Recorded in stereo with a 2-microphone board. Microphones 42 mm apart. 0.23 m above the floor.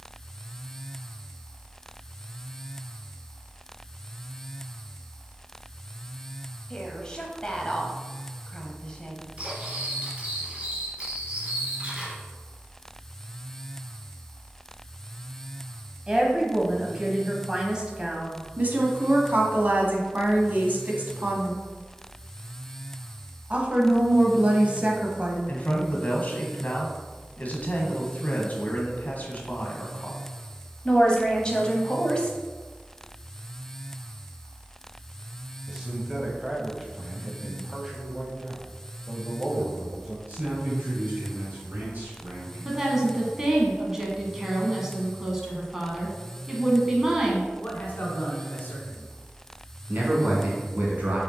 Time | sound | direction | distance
6.7 | a woman speaking | 20° left (ahead or behind) | 1.0 m
9.4 | cutlery clinking | 30° right (ahead or behind) | 2 m
16.1 | a woman speaking | 20° right (ahead or behind) | 1.3 m
18.6 | a woman speaking | 45° right (ahead or behind) | 1.3 m
23.5 | a woman speaking | 30° right (ahead or behind) | 1.1 m
25.5 | a man speaking | 40° left (ahead or behind) | 1.4 m
30.9 | a woman speaking | 25° left (ahead or behind) | 1.1 m
35.7 | a man speaking | 5° right (ahead or behind) | 0.9 m
40.3 | a man speaking | 50° right (ahead or behind) | 3 m
42.6 | a woman speaking | 10° right (ahead or behind) | 1.5 m
47.6 | a man speaking | 55° left (ahead or behind) | 1.9 m
49.9 | a man speaking | 45° right (ahead or behind) | 2 m